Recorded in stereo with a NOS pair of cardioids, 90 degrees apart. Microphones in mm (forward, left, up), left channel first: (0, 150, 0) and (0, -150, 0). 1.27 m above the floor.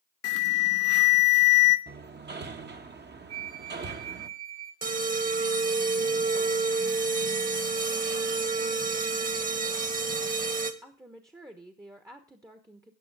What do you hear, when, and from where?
0.2 s an alarm: 55° left, 1.2 m
1.9 s hammering: 35° right, 1.3 m
3.3 s a flute: 60° right, 5 m
4.8 s an alarm: 25° right, 1.6 m
10.8 s a woman speaking: 10° right, 1.1 m